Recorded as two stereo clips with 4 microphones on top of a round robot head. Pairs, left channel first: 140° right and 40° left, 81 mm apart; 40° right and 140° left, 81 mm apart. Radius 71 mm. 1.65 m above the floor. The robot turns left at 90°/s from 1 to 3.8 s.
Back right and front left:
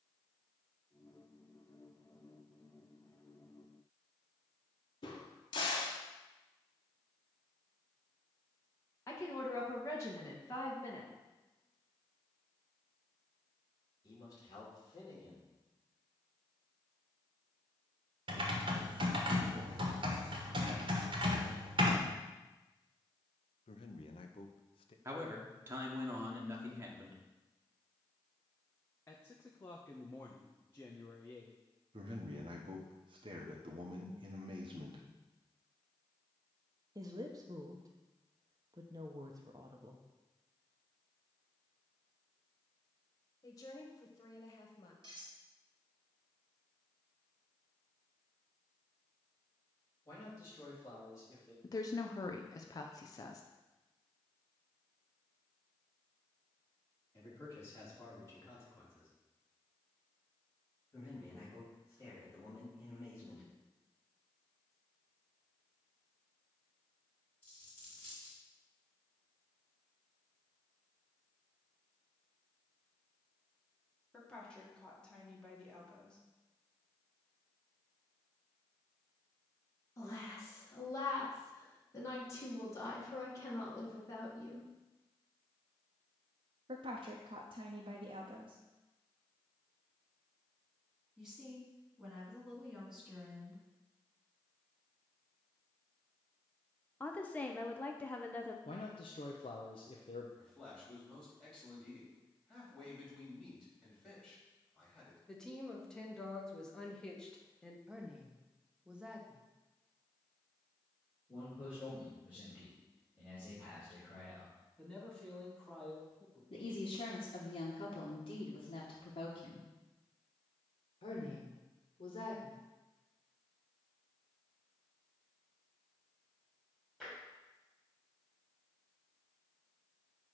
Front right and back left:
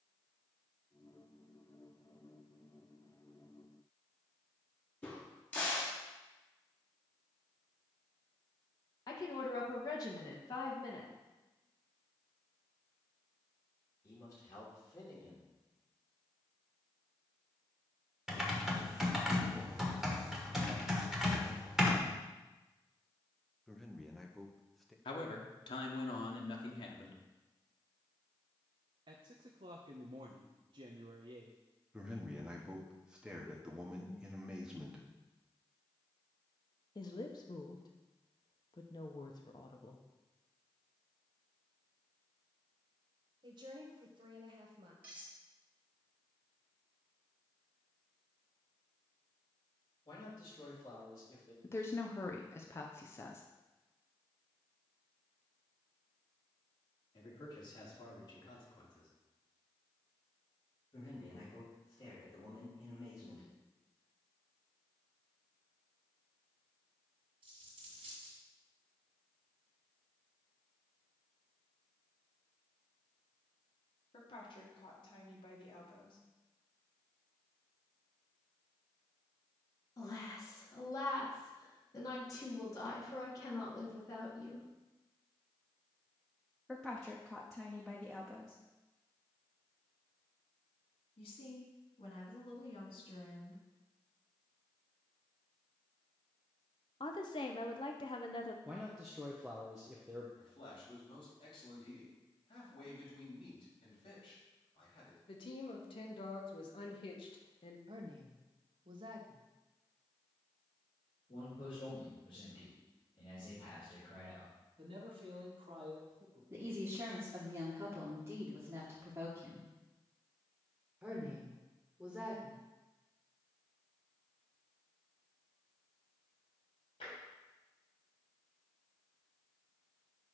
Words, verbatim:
I can order up a regimen in five minutes. He must help Finnegan. However, time went on and nothing happened. At six o'clock in the morning, January eighth, Sir Henry and I both stared at the woman in amazement. His lips moved, but no words were audible. They journeyed for three and a half months. Why not destroy flowers if it... There's no hurry, as Patsy says. Every purchase has far-reaching consequences. Sir Henry and I both stared at the woman in amazement. Kirkpatrick caught Tiny by the elbows. Alas, alas, then I too will die, for I cannot live without you. Kirkpatrick caught Tiny by the elbows. You see, when I was a little youngster and... All the same, I would like to have another... Why not destroy flowers if they're... Their flesh was most excellent eating, halfway between meat and fish. I had it. The team of ten dogs was unhitched, and her name was Aggie. One post only was empty, and as they passed they cried out. The never-failing cry of Hooper. The easy assurance of the young couple indeed was enough to provoke him. Her name was Aggie.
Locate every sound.
5.0 s a crack: 110° right, 1.4 m
9.1 s a woman speaking: 85° right, 1.6 m
14.0 s a man speaking: 95° right, 2.5 m
18.3 s typing on a keyboard: 55° left, 1.2 m
23.7 s a man speaking: 130° right, 0.7 m
25.1 s a man speaking: 25° right, 1.0 m
29.1 s a man speaking: 155° left, 0.7 m
31.9 s a man speaking: 60° left, 0.9 m
37.0 s a woman speaking: 5° right, 0.7 m
43.4 s a woman speaking: 170° left, 1.4 m
45.0 s cutlery clinking: 70° left, 2 m
50.0 s a man speaking: 85° right, 4 m
51.6 s a woman speaking: 100° right, 0.6 m
57.1 s a man speaking: 80° right, 3 m
60.9 s a man speaking: 90° right, 3.5 m
67.4 s a dropped coin: 145° left, 2 m
74.1 s a woman speaking: 60° right, 1.9 m
80.0 s a woman speaking: 90° right, 2 m
86.7 s a woman speaking: 50° left, 0.8 m
91.2 s a woman speaking: 50° right, 2.5 m
97.0 s a woman speaking: 70° right, 0.6 m
98.7 s a man speaking: 135° right, 0.6 m
100.4 s a man speaking: 65° right, 3.5 m
105.3 s a woman speaking: 60° right, 1.2 m
107.9 s a woman speaking: 120° left, 1.0 m
111.3 s a man speaking: 70° right, 3 m
114.8 s a man speaking: 135° left, 2 m
116.5 s a woman speaking: 155° right, 1.1 m
121.0 s a woman speaking: 145° right, 1.2 m
127.0 s tapping: 55° right, 3 m